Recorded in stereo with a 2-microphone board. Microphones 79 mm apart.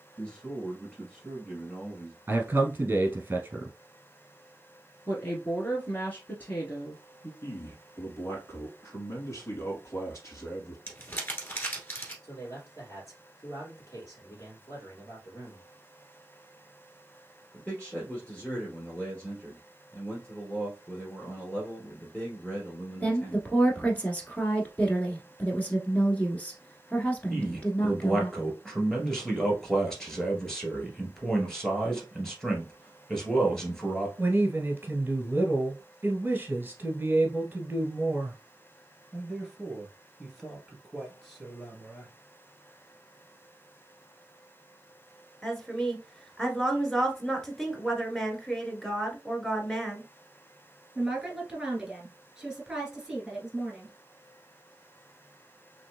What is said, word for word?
his sword, which had served him in all his... I have come today to fetch her. Put a border of mashed potato. He, with a black coat, tremendously outclassed his adversary. So they left the hats, flew out of the case, and began fluttering about the room. The big shed was deserted when the lads entered, and went to the loft where they were on a level with the big red aluminum Then tank. The poor princess cried bitterly, but it was of no use. Her husband he, did not go black coat, tremendously outclassed his adversary in point of size and strength, as well as in ferocity. When even it can do little, it wishes to be able to do more. And therefore he thought to quite Sir Lamorak. As for me, I've long resolved not to think whether man created God or God man. When Margaret looked around again, she was surprised to see that it was morning.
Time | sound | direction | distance
0.2 | a man speaking | 10° left (ahead or behind) | 2 m
2.3 | a man speaking | 25° right (ahead or behind) | 1.4 m
5.1 | a woman speaking | 25° left (ahead or behind) | 1.9 m
7.4 | a man speaking | 35° left (ahead or behind) | 3 m
10.9 | crumpling | 30° left (ahead or behind) | 1.2 m
12.2 | a man speaking | 40° left (ahead or behind) | 2.5 m
17.5 | a man speaking | 15° left (ahead or behind) | 1.6 m
23.0 | a woman speaking | 20° left (ahead or behind) | 1.1 m
27.3 | a man speaking | 5° left (ahead or behind) | 1.7 m
34.2 | a man speaking | 25° right (ahead or behind) | 1.2 m
39.1 | a man speaking | 5° left (ahead or behind) | 1.9 m
45.4 | a woman speaking | 5° left (ahead or behind) | 1.1 m
51.0 | a woman speaking | 5° right (ahead or behind) | 1.4 m